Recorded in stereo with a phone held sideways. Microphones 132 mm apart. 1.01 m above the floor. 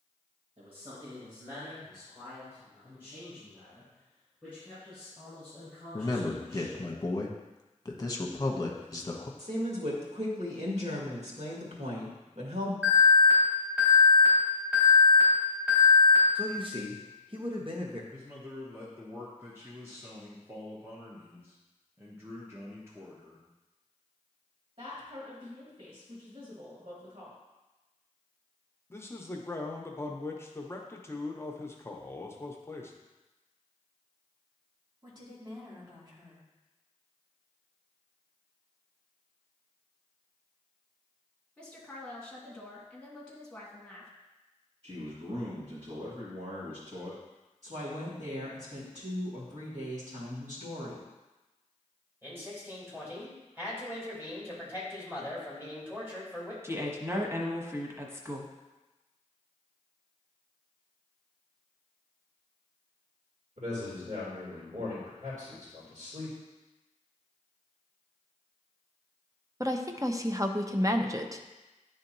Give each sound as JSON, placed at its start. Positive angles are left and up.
{"t": 0.6, "sound": "a man speaking", "side_deg": -50, "distance_m": 1.5}
{"t": 5.9, "sound": "a man speaking", "side_deg": 30, "distance_m": 1.0}
{"t": 9.4, "sound": "a woman speaking", "side_deg": -60, "distance_m": 1.7}
{"t": 12.8, "sound": "an alarm", "side_deg": -10, "distance_m": 3.0}
{"t": 16.4, "sound": "a man speaking", "side_deg": -40, "distance_m": 0.8}
{"t": 18.1, "sound": "a man speaking", "side_deg": -20, "distance_m": 0.9}
{"t": 24.8, "sound": "a woman speaking", "side_deg": -65, "distance_m": 2.0}
{"t": 28.9, "sound": "a man speaking", "side_deg": 20, "distance_m": 0.7}
{"t": 35.0, "sound": "a woman speaking", "side_deg": -35, "distance_m": 2.5}
{"t": 41.6, "sound": "a woman speaking", "side_deg": 5, "distance_m": 1.8}
{"t": 44.8, "sound": "a man speaking", "side_deg": -55, "distance_m": 1.8}
{"t": 47.6, "sound": "a woman speaking", "side_deg": -65, "distance_m": 2.0}
{"t": 52.2, "sound": "a man speaking", "side_deg": -15, "distance_m": 3.5}
{"t": 56.6, "sound": "a woman speaking", "side_deg": -20, "distance_m": 1.0}
{"t": 63.6, "sound": "a man speaking", "side_deg": -70, "distance_m": 2.5}
{"t": 69.6, "sound": "a woman speaking", "side_deg": -25, "distance_m": 0.5}